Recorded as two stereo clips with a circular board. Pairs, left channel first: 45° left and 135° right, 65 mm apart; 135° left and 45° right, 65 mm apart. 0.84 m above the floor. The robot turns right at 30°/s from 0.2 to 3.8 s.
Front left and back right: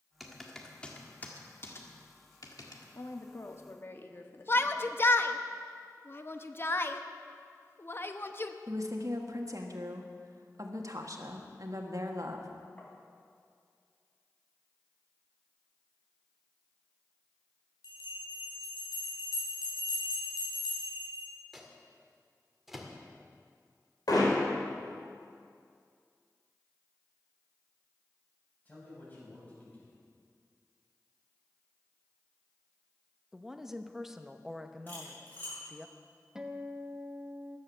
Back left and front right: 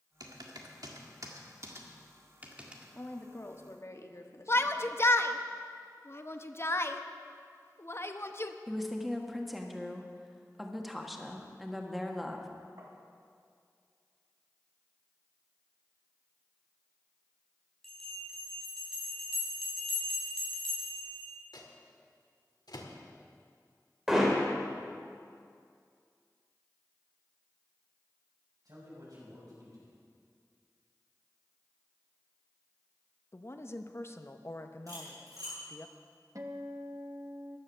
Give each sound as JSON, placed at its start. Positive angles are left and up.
{"t": 0.2, "sound": "typing on a keyboard", "azimuth_deg": -45, "distance_m": 1.7}
{"t": 3.0, "sound": "a woman speaking", "azimuth_deg": 70, "distance_m": 1.3}
{"t": 4.5, "sound": "a shout", "azimuth_deg": 95, "distance_m": 0.8}
{"t": 8.7, "sound": "a woman speaking", "azimuth_deg": -135, "distance_m": 1.5}
{"t": 12.8, "sound": "tapping", "azimuth_deg": -15, "distance_m": 2.5}
{"t": 17.8, "sound": "a bell", "azimuth_deg": 55, "distance_m": 5.0}
{"t": 21.5, "sound": "a microwave", "azimuth_deg": 140, "distance_m": 1.8}
{"t": 24.1, "sound": "hammering", "azimuth_deg": 35, "distance_m": 3.0}
{"t": 28.6, "sound": "a man speaking", "azimuth_deg": -20, "distance_m": 6.5}
{"t": 33.3, "sound": "a woman speaking", "azimuth_deg": 145, "distance_m": 0.8}
{"t": 34.9, "sound": "cutlery clinking", "azimuth_deg": -15, "distance_m": 7.0}
{"t": 36.4, "sound": "a guitar", "azimuth_deg": -55, "distance_m": 1.1}